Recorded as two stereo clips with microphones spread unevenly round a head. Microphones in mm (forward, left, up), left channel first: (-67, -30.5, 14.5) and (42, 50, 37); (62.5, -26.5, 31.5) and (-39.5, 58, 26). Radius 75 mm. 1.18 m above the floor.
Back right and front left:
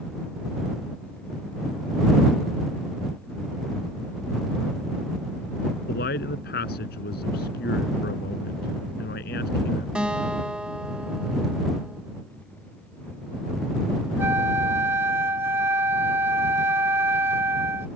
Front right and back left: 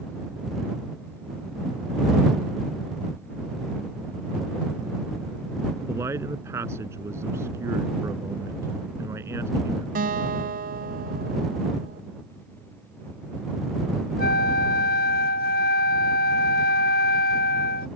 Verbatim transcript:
The light of the passage was obscured for a moment, and my aunt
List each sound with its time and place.
5.9 s a man speaking: 145° right
9.9 s a guitar: 120° left
14.2 s a flute: 35° right